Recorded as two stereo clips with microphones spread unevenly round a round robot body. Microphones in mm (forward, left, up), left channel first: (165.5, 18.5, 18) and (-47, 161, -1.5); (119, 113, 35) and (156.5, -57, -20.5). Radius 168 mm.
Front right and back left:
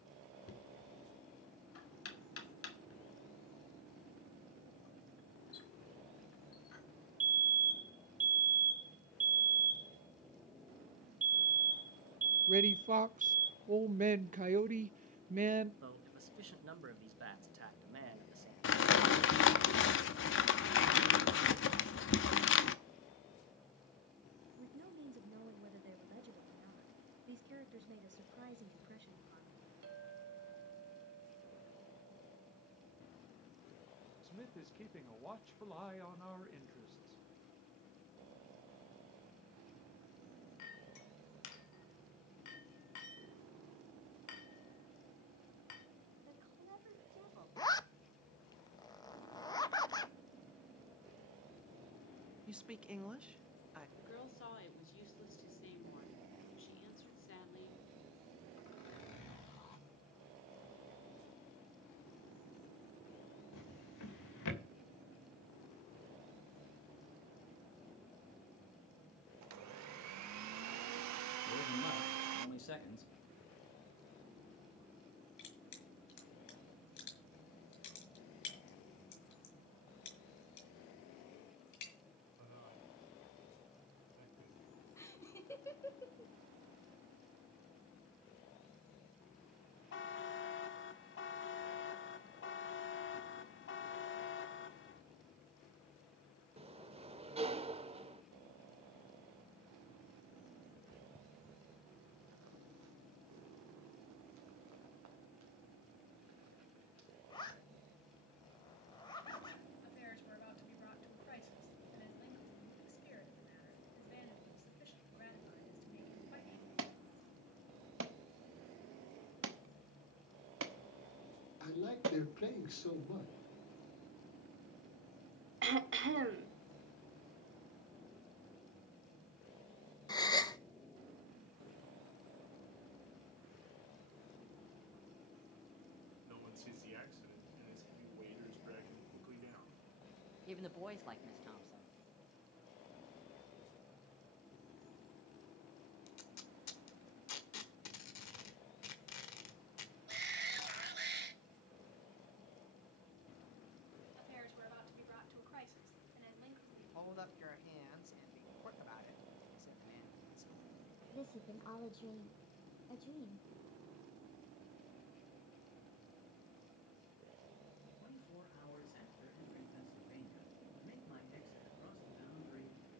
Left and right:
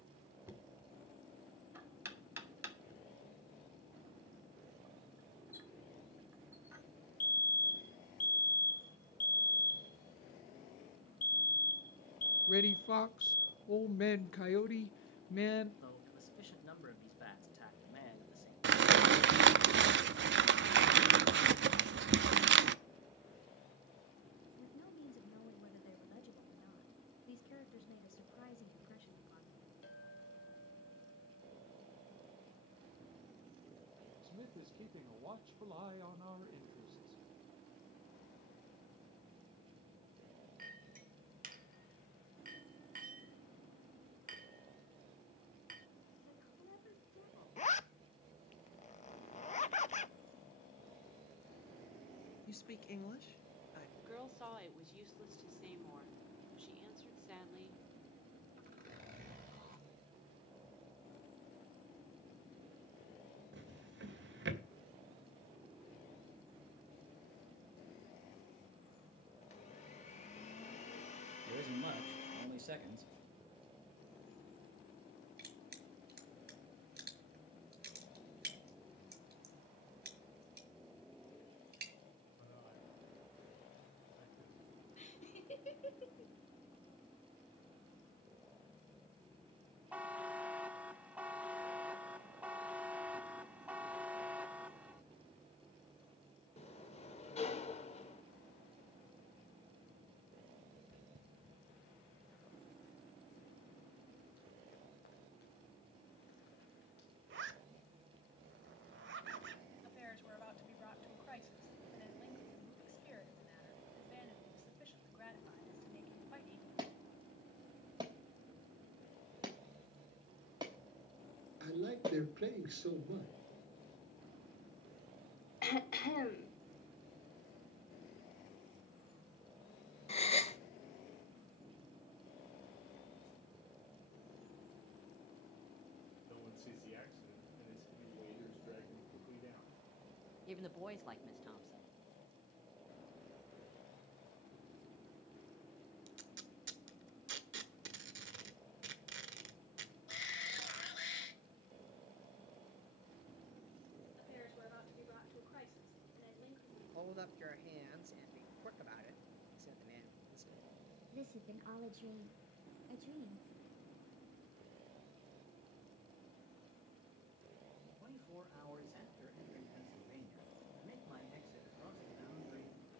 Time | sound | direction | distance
0.5 | knocking | 5° right | 3 m
7.2 | a fire alarm | 140° left | 1.9 m
12.5 | a woman speaking | 85° left | 0.6 m
15.8 | a man speaking | 125° left | 1.4 m
18.6 | crumpling | 60° right | 0.5 m
24.6 | a woman speaking | 100° left | 1.5 m
29.8 | a clink | 125° left | 2.5 m
34.2 | a man speaking | 125° right | 1.0 m
40.6 | a clink | 40° right | 2.5 m
46.2 | a woman speaking | 140° left | 2.5 m
47.6 | a zipper | 45° left | 0.7 m
52.5 | a woman speaking | 65° left | 1.3 m
54.0 | a woman speaking | 5° left | 2.5 m
58.6 | a zipper | 40° right | 5 m
63.5 | a drawer | 65° right | 2.5 m
69.4 | a blender | 150° left | 0.6 m
71.5 | a man speaking | 80° right | 1.3 m
75.4 | crushing | 45° right | 6 m
82.4 | a man speaking | 145° left | 4 m
85.0 | laughter | 45° left | 2 m
89.9 | a buzzer | 20° right | 0.9 m
96.6 | a sliding door | 80° left | 1.0 m
100.8 | footsteps | 130° right | 1.6 m
107.3 | a zipper | 105° right | 1.0 m
109.8 | a woman speaking | 15° left | 5 m
116.8 | an alarm | 155° right | 0.9 m
121.6 | a man speaking | 75° right | 2.5 m
125.6 | throat clearing | 105° left | 1.2 m
130.1 | a gasp | 40° left | 1.2 m
136.2 | a man speaking | straight behind | 3.5 m
140.5 | a woman speaking | 135° right | 0.9 m
146.1 | tape being pulled | 65° right | 1.3 m
150.1 | a shout | 95° left | 2 m
154.2 | a woman speaking | 160° left | 3.5 m
156.9 | a man speaking | 65° right | 0.8 m
161.1 | a woman speaking | 110° right | 1.1 m
168.0 | a man speaking | straight ahead | 5 m